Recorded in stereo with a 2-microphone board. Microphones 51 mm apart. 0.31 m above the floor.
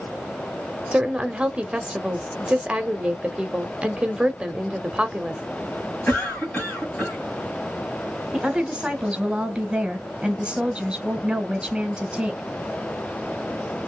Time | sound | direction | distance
0.9 | a woman speaking | 20° right (ahead or behind) | 0.9 m
6.1 | a cough | 25° left (ahead or behind) | 2.5 m
8.3 | a woman speaking | 15° right (ahead or behind) | 1.4 m